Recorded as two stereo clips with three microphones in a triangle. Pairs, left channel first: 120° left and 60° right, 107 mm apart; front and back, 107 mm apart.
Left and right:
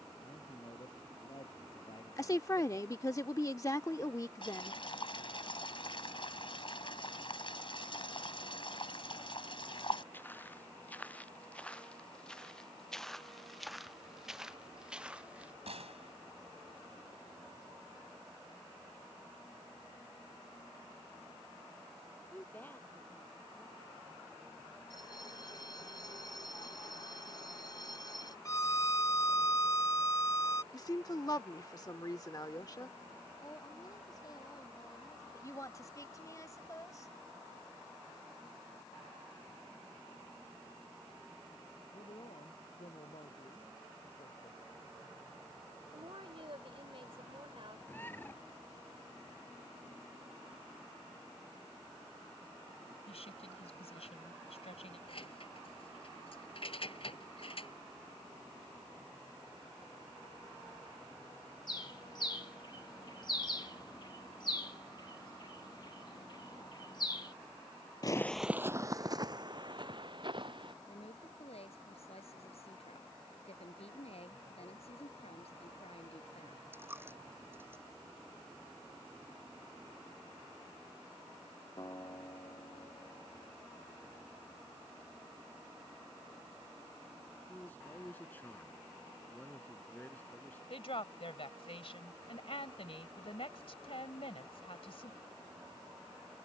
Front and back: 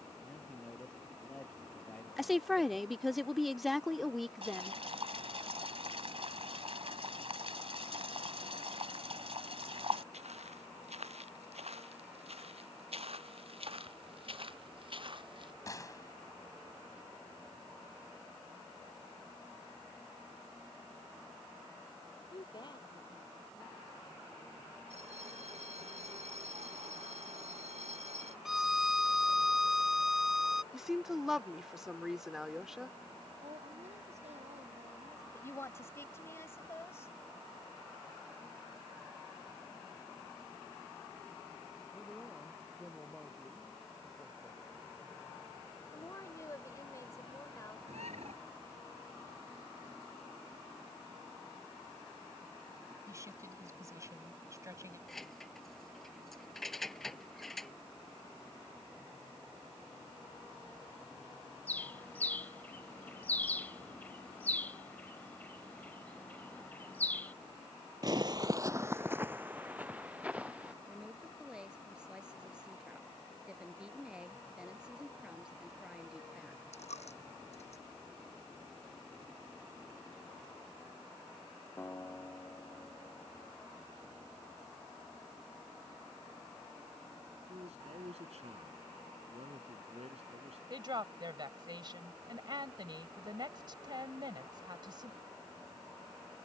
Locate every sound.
0.2 s a man speaking: 80° left; by 3.1 s 75° left
2.2 s a woman speaking: 95° left
4.4 s boiling: 155° left
10.1 s footsteps: 170° right; by 15.5 s 135° right
15.7 s a gunshot: 55° right
22.3 s a woman speaking: 45° left
24.9 s a bell: 175° left
28.4 s a violin: 95° left
30.7 s a woman speaking: 95° left
33.4 s a woman speaking: 175° left
35.3 s a woman speaking: 65° left
41.9 s a man speaking: 90° left
45.9 s a woman speaking: 55° right
47.9 s a bird: 170° right
53.1 s a woman speaking: 120° left
55.1 s keys jangling: 90° left
61.7 s a bird: 75° left
68.0 s footsteps: 150° left; by 70.7 s 100° right
70.9 s a woman speaking: 100° left
76.7 s a dropped coin: 10° left
81.8 s a guitar: 70° left
87.5 s a man speaking: 165° right
90.7 s a woman speaking: 140° left